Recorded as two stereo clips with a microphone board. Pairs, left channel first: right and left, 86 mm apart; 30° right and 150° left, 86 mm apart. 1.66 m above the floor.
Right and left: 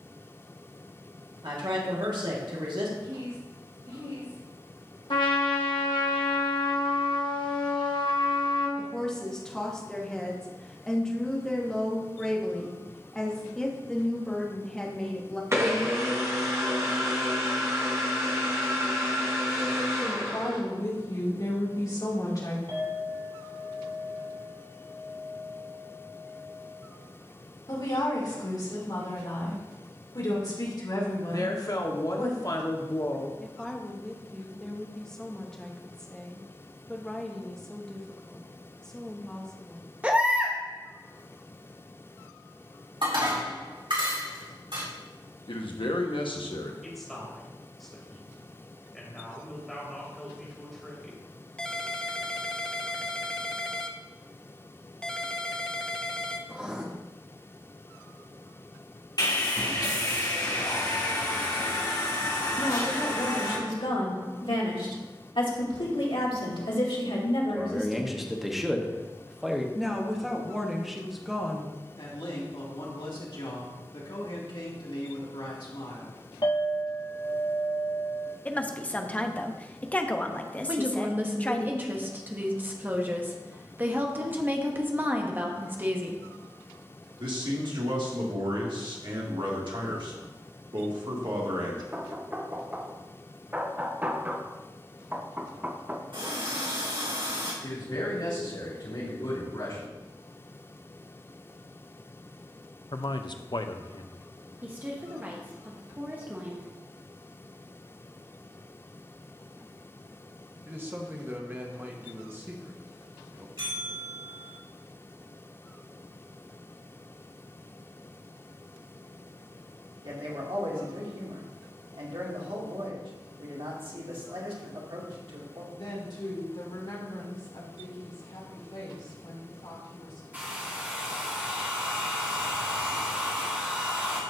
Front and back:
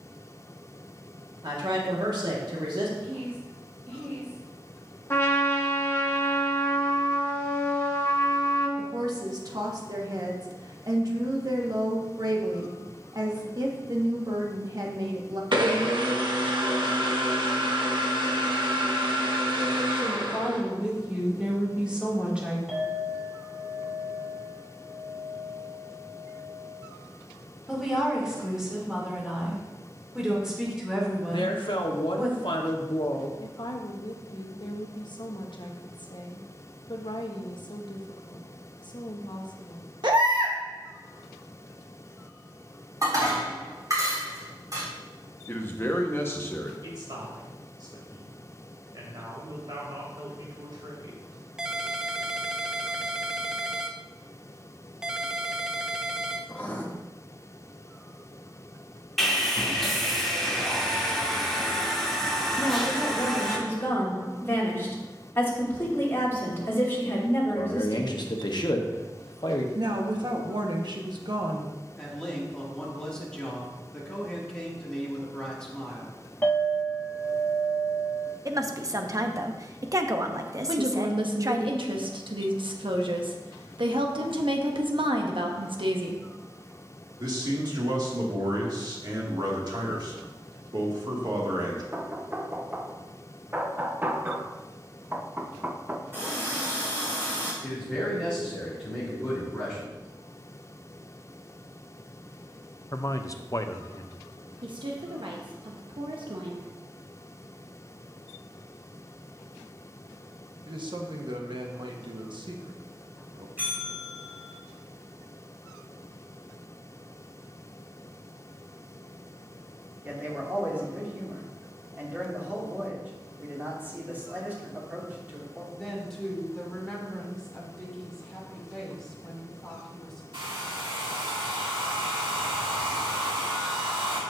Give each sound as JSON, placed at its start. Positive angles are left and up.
{"t": 1.4, "sound": "a man speaking", "azimuth_deg": 120, "distance_m": 1.7}
{"t": 3.0, "sound": "a woman speaking", "azimuth_deg": 85, "distance_m": 4.0}
{"t": 5.1, "sound": "a trumpet", "azimuth_deg": -90, "distance_m": 1.2}
{"t": 8.8, "sound": "a woman speaking", "azimuth_deg": -170, "distance_m": 1.5}
{"t": 15.5, "sound": "a blender", "azimuth_deg": 145, "distance_m": 1.4}
{"t": 20.1, "sound": "a woman speaking", "azimuth_deg": -135, "distance_m": 2.5}
{"t": 22.7, "sound": "a clink", "azimuth_deg": 65, "distance_m": 3.5}
{"t": 27.7, "sound": "a woman speaking", "azimuth_deg": -130, "distance_m": 2.5}
{"t": 31.3, "sound": "a woman speaking", "azimuth_deg": -45, "distance_m": 1.3}
{"t": 33.4, "sound": "a woman speaking", "azimuth_deg": -5, "distance_m": 1.2}
{"t": 40.0, "sound": "a baby crying", "azimuth_deg": 165, "distance_m": 1.2}
{"t": 43.0, "sound": "dishes clattering", "azimuth_deg": 105, "distance_m": 3.5}
{"t": 45.5, "sound": "a man speaking", "azimuth_deg": -95, "distance_m": 1.2}
{"t": 46.8, "sound": "a man speaking", "azimuth_deg": 180, "distance_m": 3.0}
{"t": 51.6, "sound": "a ringtone", "azimuth_deg": -150, "distance_m": 0.7}
{"t": 56.5, "sound": "writing", "azimuth_deg": 20, "distance_m": 1.1}
{"t": 59.2, "sound": "sawing", "azimuth_deg": -120, "distance_m": 2.5}
{"t": 62.6, "sound": "a woman speaking", "azimuth_deg": -90, "distance_m": 2.5}
{"t": 67.5, "sound": "a man speaking", "azimuth_deg": 5, "distance_m": 1.1}
{"t": 69.8, "sound": "a woman speaking", "azimuth_deg": 180, "distance_m": 1.3}
{"t": 72.0, "sound": "a man speaking", "azimuth_deg": -110, "distance_m": 2.5}
{"t": 76.4, "sound": "a clink", "azimuth_deg": -95, "distance_m": 2.0}
{"t": 78.5, "sound": "a woman speaking", "azimuth_deg": -160, "distance_m": 0.8}
{"t": 80.7, "sound": "a woman speaking", "azimuth_deg": 160, "distance_m": 1.2}
{"t": 87.2, "sound": "a man speaking", "azimuth_deg": 115, "distance_m": 2.0}
{"t": 91.9, "sound": "knocking", "azimuth_deg": 130, "distance_m": 0.7}
{"t": 96.1, "sound": "a running tap", "azimuth_deg": 85, "distance_m": 4.5}
{"t": 97.6, "sound": "a man speaking", "azimuth_deg": -130, "distance_m": 3.5}
{"t": 102.9, "sound": "a man speaking", "azimuth_deg": -75, "distance_m": 0.6}
{"t": 104.6, "sound": "a woman speaking", "azimuth_deg": 160, "distance_m": 1.0}
{"t": 110.6, "sound": "a man speaking", "azimuth_deg": 155, "distance_m": 1.2}
{"t": 113.6, "sound": "a bell", "azimuth_deg": 80, "distance_m": 4.0}
{"t": 120.0, "sound": "a man speaking", "azimuth_deg": 80, "distance_m": 2.5}
{"t": 125.8, "sound": "a woman speaking", "azimuth_deg": -115, "distance_m": 3.0}
{"t": 130.3, "sound": "a hair dryer", "azimuth_deg": 160, "distance_m": 2.0}